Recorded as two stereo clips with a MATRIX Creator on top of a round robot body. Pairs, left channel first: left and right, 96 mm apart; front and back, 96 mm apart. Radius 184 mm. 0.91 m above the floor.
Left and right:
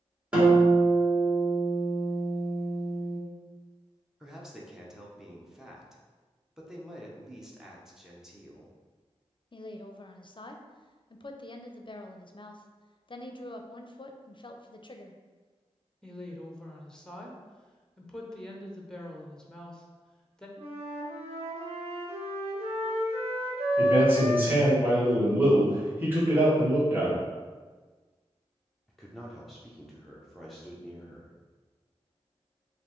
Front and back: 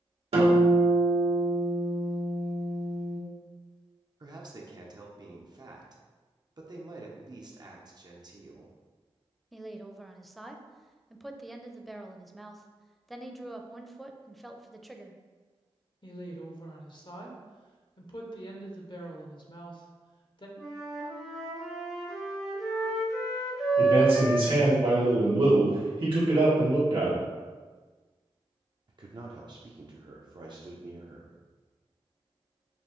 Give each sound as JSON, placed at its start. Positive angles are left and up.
{"t": 0.3, "sound": "a guitar", "azimuth_deg": -170, "distance_m": 1.9}
{"t": 4.2, "sound": "a man speaking", "azimuth_deg": -175, "distance_m": 0.9}
{"t": 9.5, "sound": "a woman speaking", "azimuth_deg": 90, "distance_m": 0.6}
{"t": 16.0, "sound": "a woman speaking", "azimuth_deg": 5, "distance_m": 0.8}
{"t": 20.6, "sound": "a flute", "azimuth_deg": -90, "distance_m": 1.0}
{"t": 23.8, "sound": "a man speaking", "azimuth_deg": -160, "distance_m": 1.6}
{"t": 28.9, "sound": "a man speaking", "azimuth_deg": 180, "distance_m": 0.7}